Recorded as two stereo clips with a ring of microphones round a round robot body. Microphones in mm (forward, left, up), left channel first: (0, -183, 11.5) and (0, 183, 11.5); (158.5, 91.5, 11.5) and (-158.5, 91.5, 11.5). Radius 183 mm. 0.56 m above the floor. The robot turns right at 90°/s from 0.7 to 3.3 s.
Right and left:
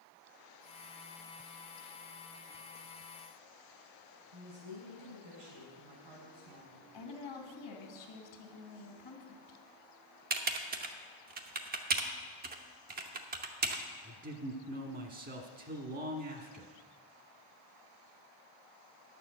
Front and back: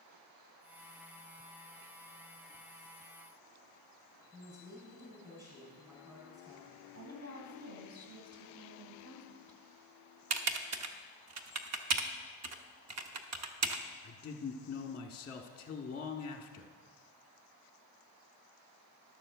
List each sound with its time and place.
4.3 s a woman speaking: 100° left, 4 m
6.9 s a woman speaking: 120° right, 2.5 m
10.3 s typing on a keyboard: 150° left, 0.9 m
14.0 s a man speaking: 40° left, 1.1 m